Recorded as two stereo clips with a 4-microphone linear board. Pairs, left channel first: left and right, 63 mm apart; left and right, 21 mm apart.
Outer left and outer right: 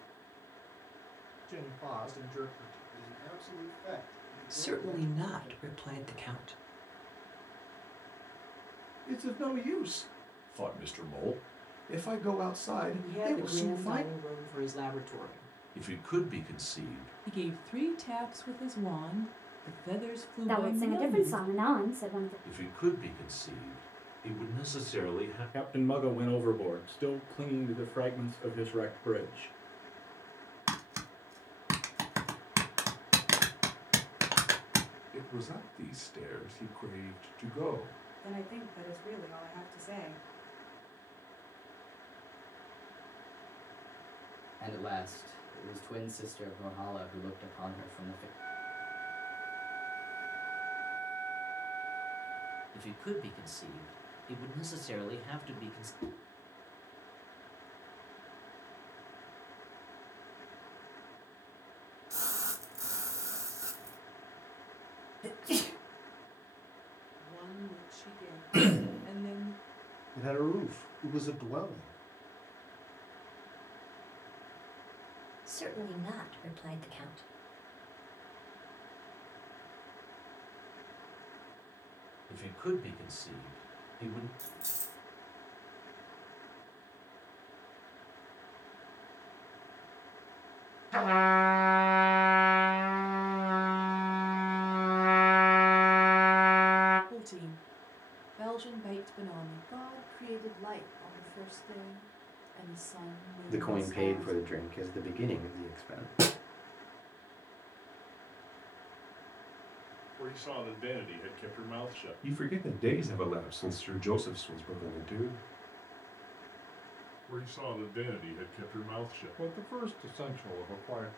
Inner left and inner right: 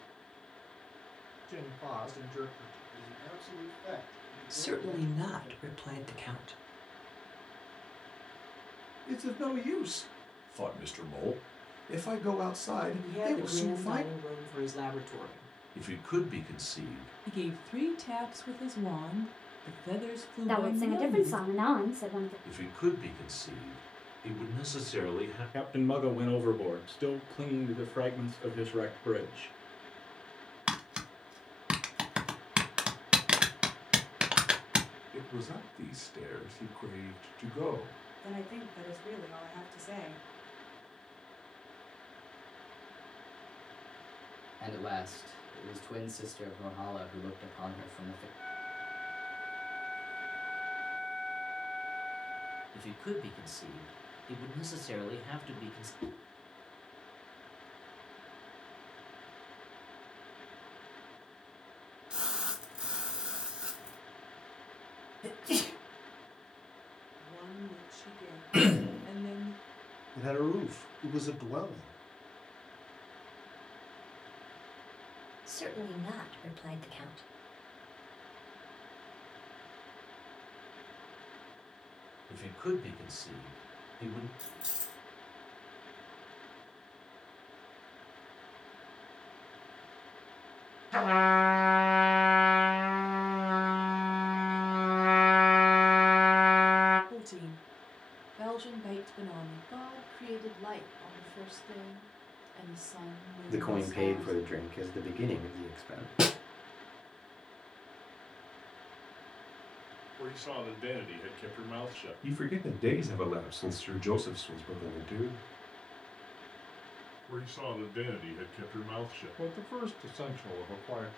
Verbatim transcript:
Jenny paused and jerked her teeth. Is an absolute fact. Certainly not, replied the Count. It's of no use, thought Mister Mole. If I go outside, he had they will soon find room for his laboratory. If it could be conceived. He gave three taps with his wand. The feathers flew that by would sing millions. A different song and on, said one of the... If it could be conceived, it would necessarily have... Captain Mugga went overboard, still clinging to the fragments of his wrecked bridge. It was up these stairs he craved to go. Then I think that is really all I have to say. And at last, it was twin sister of Norhala who looked upon her from the... If it could be conceived, it would necessarily have to be conceived. One look she gave, and then... It had a roof. It was a dwelling. Certainly not, replied the Count. If it could be conceived, it would... fourteen. Belgian baked banana. God created light on the first day, and the sun... The coin paid for the drink is the beginning of the expense. Where he saw that Vanity had kept her mouth shut. You forget that days have elapsed since Sir Joseph's was broken into. Where he saw that Vanity had kept her mouth shut. But the first essential of a quiet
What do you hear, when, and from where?
1.5 s a man speaking: 10° right (ahead or behind), 0.6 m
2.9 s a man speaking: 5° right (ahead or behind), 1.5 m
4.5 s a woman speaking: 10° right (ahead or behind), 0.9 m
9.1 s a man speaking: 20° right (ahead or behind), 0.7 m
13.0 s a woman speaking: 15° right (ahead or behind), 1.1 m
15.8 s a man speaking: 5° right (ahead or behind), 0.9 m
17.3 s a woman speaking: 10° right (ahead or behind), 0.7 m
20.5 s a woman speaking: 35° right (ahead or behind), 0.8 m
22.4 s a man speaking: 25° left (ahead or behind), 1.1 m
25.5 s a man speaking: 35° left (ahead or behind), 0.9 m
30.7 s tapping: 50° right (ahead or behind), 0.5 m
35.1 s a man speaking: centre (ahead or behind), 1.1 m
38.2 s a woman speaking: 20° right (ahead or behind), 1.1 m
44.6 s a man speaking: 25° left (ahead or behind), 1.2 m
48.4 s a flute: 40° left (ahead or behind), 1.7 m
52.7 s a man speaking: centre (ahead or behind), 0.7 m
56.0 s a whoosh: 70° left (ahead or behind), 0.8 m
62.1 s a splash: 55° right (ahead or behind), 0.5 m
65.2 s a sneeze: centre (ahead or behind), 1.2 m
67.2 s a woman speaking: centre (ahead or behind), 0.9 m
68.5 s throat clearing: 70° right (ahead or behind), 1.6 m
70.2 s a man speaking: 20° left (ahead or behind), 0.8 m
75.5 s a woman speaking: 10° right (ahead or behind), 1.3 m
82.3 s a man speaking: 20° right (ahead or behind), 1.5 m
84.4 s keys jangling: 50° right (ahead or behind), 0.9 m
90.9 s a trumpet: 5° left (ahead or behind), 1.5 m
97.1 s a woman speaking: 5° left (ahead or behind), 0.8 m
99.7 s a woman speaking: 40° right (ahead or behind), 0.8 m
103.5 s a man speaking: 10° left (ahead or behind), 0.8 m
106.2 s a snare drum: 45° right (ahead or behind), 0.6 m
110.2 s a man speaking: 15° right (ahead or behind), 1.1 m
112.2 s a man speaking: 10° left (ahead or behind), 0.8 m
117.3 s a man speaking: 55° right (ahead or behind), 1.9 m
119.4 s a man speaking: 25° right (ahead or behind), 0.7 m